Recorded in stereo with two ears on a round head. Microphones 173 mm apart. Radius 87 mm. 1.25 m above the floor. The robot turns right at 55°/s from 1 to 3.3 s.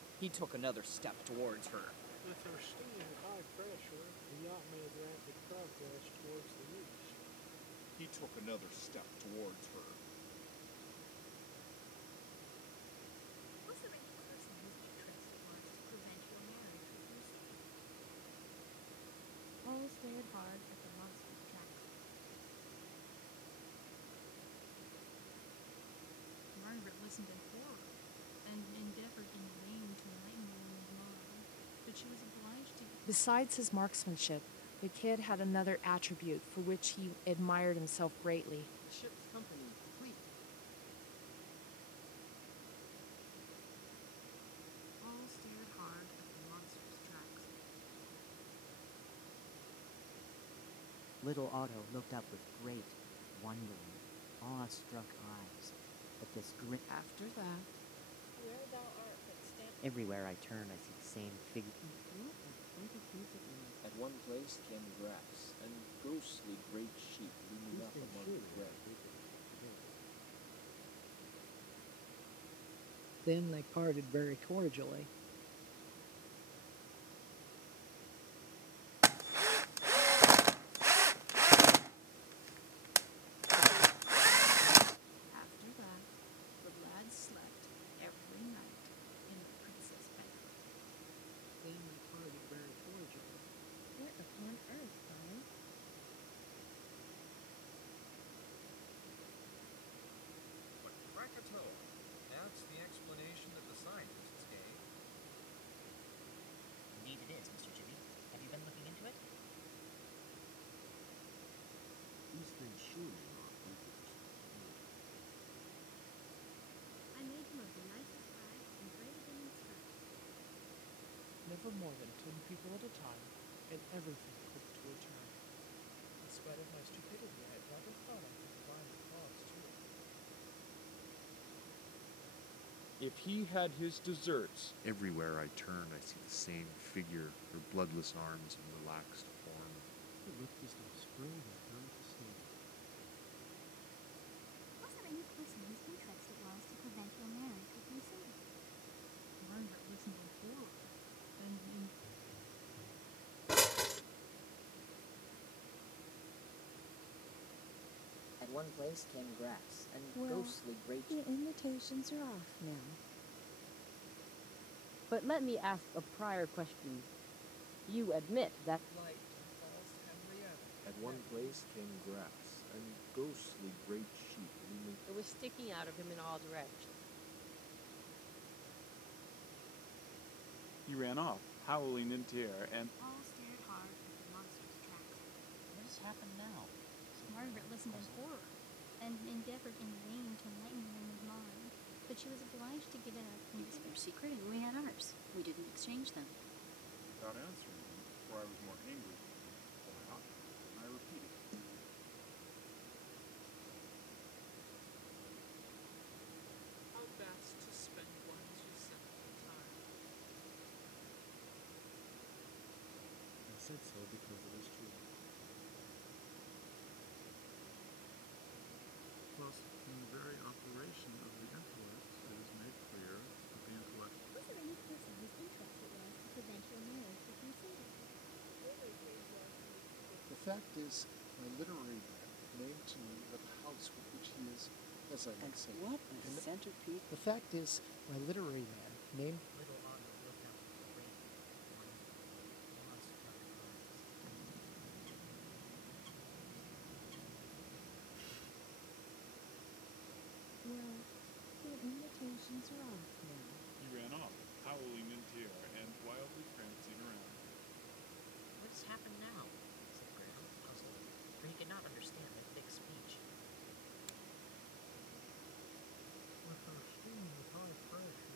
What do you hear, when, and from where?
0.2 s a man speaking: 155° right; by 2.0 s 100° right
2.2 s a man speaking: 95° right; by 7.2 s 35° right
8.0 s a man speaking: 40° left (ahead or behind)
13.7 s a woman speaking: 85° left
19.6 s a woman speaking: 70° right (ahead or behind)
26.6 s a woman speaking: 65° left (ahead or behind)
33.1 s a woman speaking: 45° left (ahead or behind)
38.9 s a man speaking: 85° left
45.0 s a woman speaking: 75° left (ahead or behind)
51.2 s a man speaking: 20° left (ahead or behind)
56.9 s a woman speaking: 55° left (ahead or behind)
58.4 s a woman speaking: 35° left (ahead or behind)
59.8 s a man speaking: centre (ahead or behind)
61.8 s a woman speaking: 20° left (ahead or behind)
63.8 s a man speaking: 25° left (ahead or behind)
67.7 s a man speaking: 80° left
73.3 s a man speaking: 40° right (ahead or behind)
79.0 s a drill: 15° right (ahead or behind)
85.3 s a woman speaking: 65° left (ahead or behind)
91.6 s a man speaking: 50° right (ahead or behind)
94.0 s a woman speaking: 40° left (ahead or behind)
100.8 s a man speaking: 70° left (ahead or behind)
106.9 s a man speaking: 40° left (ahead or behind)
112.3 s a man speaking: 35° right (ahead or behind)
117.1 s a woman speaking: 5° left (ahead or behind)
121.5 s a woman speaking: 40° right (ahead or behind)
126.2 s a woman speaking: 50° left (ahead or behind)
133.0 s a woman speaking: 25° left (ahead or behind)
134.8 s a man speaking: 55° left (ahead or behind)
140.3 s a man speaking: 25° right (ahead or behind)
144.8 s a woman speaking: 15° right (ahead or behind)
149.4 s a woman speaking: 85° right
152.0 s a pop: centre (ahead or behind)
158.4 s a man speaking: 20° left (ahead or behind)
160.2 s a woman speaking: 20° left (ahead or behind)
165.1 s a man speaking: 5° right (ahead or behind)
168.9 s a woman speaking: 50° left (ahead or behind)
170.8 s a man speaking: 15° right (ahead or behind)
175.1 s a woman speaking: 5° right (ahead or behind)
180.9 s a man speaking: 15° left (ahead or behind)
183.0 s a woman speaking: 90° right
185.7 s a man speaking: 25° right (ahead or behind)
187.3 s a woman speaking: 5° left (ahead or behind)
193.6 s a woman speaking: 65° right (ahead or behind)
197.1 s a man speaking: 15° right (ahead or behind)
201.5 s a snare drum: 55° right (ahead or behind)
206.9 s a woman speaking: 65° right (ahead or behind)
213.5 s a man speaking: 35° right (ahead or behind)
219.4 s a man speaking: 75° left (ahead or behind)
224.3 s a woman speaking: 25° left (ahead or behind)
228.6 s a woman speaking: 60° right (ahead or behind)
230.3 s a man speaking: 25° right (ahead or behind)
235.4 s a woman speaking: 30° right (ahead or behind)
237.1 s a man speaking: 25° left (ahead or behind)
239.5 s a man speaking: 65° right (ahead or behind)
244.2 s a bird: 70° right (ahead or behind)
250.6 s a woman speaking: 15° left (ahead or behind)
253.8 s a man speaking: 40° right (ahead or behind)
258.6 s a man speaking: 80° left
264.1 s a finger snap: 25° right (ahead or behind)
266.4 s a man speaking: 80° left